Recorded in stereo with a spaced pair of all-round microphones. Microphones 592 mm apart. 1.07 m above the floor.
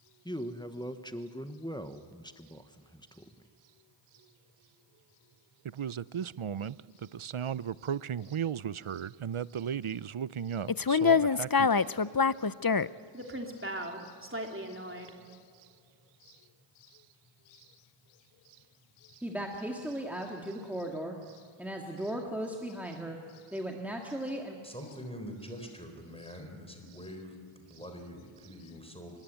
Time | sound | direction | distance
0.2 | a man speaking | 5° left (ahead or behind) | 1.2 m
5.7 | a man speaking | 60° right (ahead or behind) | 0.5 m
10.7 | a woman speaking | 40° left (ahead or behind) | 0.5 m
13.1 | a woman speaking | 20° right (ahead or behind) | 3 m
19.2 | a woman speaking | 5° right (ahead or behind) | 1.7 m
24.6 | a man speaking | 10° left (ahead or behind) | 4 m